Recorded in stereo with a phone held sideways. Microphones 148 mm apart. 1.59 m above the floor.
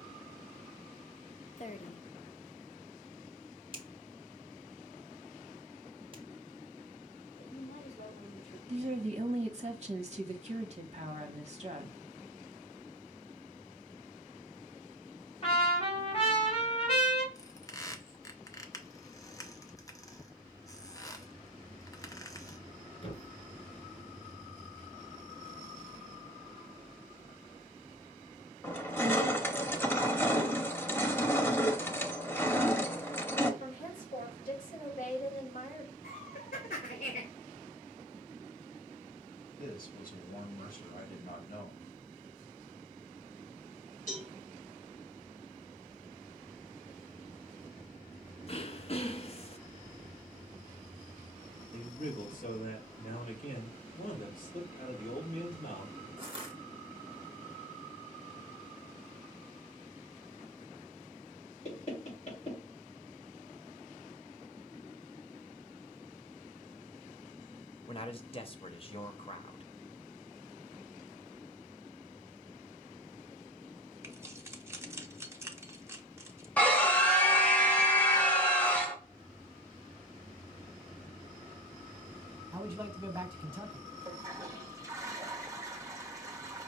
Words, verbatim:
thirty, these are the only exceptions to the curative power of this drug. This was a Warren Mercer I did not know. They wriggled so that, now and again, one of them slipped out of the old man's mouth. We're not as desperate as your crowd. How would you like to go back to Kentucky?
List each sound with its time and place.
1.6 s a woman speaking: 55° left (ahead or behind), 0.5 m
3.7 s a finger snap: 35° right (ahead or behind), 1.1 m
7.4 s a woman speaking: 50° left (ahead or behind), 3 m
8.7 s a woman speaking: 45° right (ahead or behind), 1.1 m
15.4 s a trumpet: 40° left (ahead or behind), 1.5 m
17.4 s a squeak: 20° left (ahead or behind), 0.6 m
23.0 s a thud: 35° left (ahead or behind), 2 m
28.6 s crushing: 15° left (ahead or behind), 0.7 m
33.6 s a woman speaking: 65° left (ahead or behind), 3.5 m
36.0 s laughter: 75° left (ahead or behind), 0.8 m
39.6 s a man speaking: 75° left (ahead or behind), 1.8 m
44.1 s a cowbell: 60° left (ahead or behind), 3 m
48.5 s throat clearing: 45° left (ahead or behind), 0.5 m
51.7 s a man speaking: 65° left (ahead or behind), 2.5 m
56.2 s crushing: 40° right (ahead or behind), 1.3 m
61.6 s knocking: 50° left (ahead or behind), 3 m
67.9 s a man speaking: 40° left (ahead or behind), 0.7 m
74.0 s keys jangling: 20° right (ahead or behind), 0.7 m
76.6 s a scream: 10° left (ahead or behind), 0.8 m
82.5 s a man speaking: 15° right (ahead or behind), 0.9 m
84.0 s a toilet flushing: 20° right (ahead or behind), 1.0 m